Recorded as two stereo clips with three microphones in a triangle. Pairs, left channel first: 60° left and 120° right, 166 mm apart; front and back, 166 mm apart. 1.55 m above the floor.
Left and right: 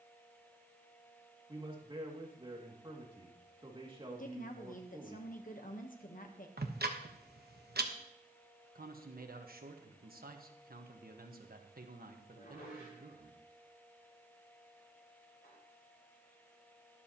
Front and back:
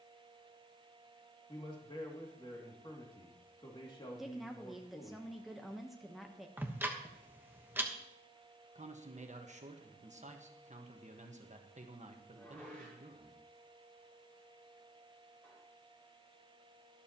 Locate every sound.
1.5 s a man speaking: 60° right, 2.5 m
4.2 s a woman speaking: 90° left, 1.0 m
6.6 s ticking: 100° right, 1.0 m
8.8 s a man speaking: 140° right, 1.2 m
12.3 s dishes clattering: 80° left, 5 m